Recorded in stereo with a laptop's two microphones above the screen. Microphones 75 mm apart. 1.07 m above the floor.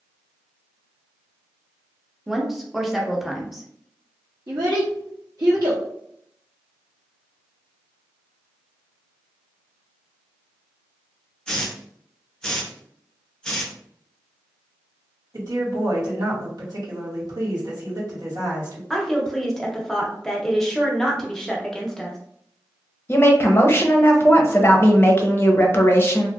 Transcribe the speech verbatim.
Once or several times. You ready? Here we go. The dear boy did not look particularly pleased as he lifted his eyes to. I feel pleased at the thought that it is sure not to be shut against us. You made commotion enough once about me making you reparation.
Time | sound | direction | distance
2.3 | a woman speaking | 5° right (ahead or behind) | 0.6 m
4.5 | a child speaking | 55° right (ahead or behind) | 0.8 m
11.5 | a hiss | 10° left (ahead or behind) | 0.9 m
15.3 | a woman speaking | 65° right (ahead or behind) | 1.7 m
18.9 | a woman speaking | 10° left (ahead or behind) | 0.6 m
23.1 | a woman speaking | 30° left (ahead or behind) | 0.7 m